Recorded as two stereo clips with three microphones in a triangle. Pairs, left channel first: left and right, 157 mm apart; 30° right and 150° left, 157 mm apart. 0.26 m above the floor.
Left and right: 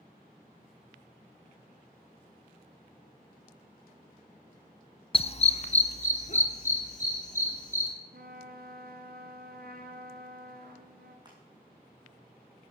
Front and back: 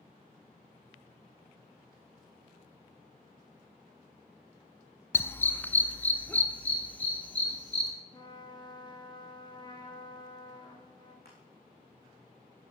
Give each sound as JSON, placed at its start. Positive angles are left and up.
{"t": 5.1, "sound": "a dog barking", "azimuth_deg": 40, "distance_m": 0.5}
{"t": 8.1, "sound": "a trumpet", "azimuth_deg": -90, "distance_m": 3.0}
{"t": 11.2, "sound": "crushing", "azimuth_deg": -25, "distance_m": 5.5}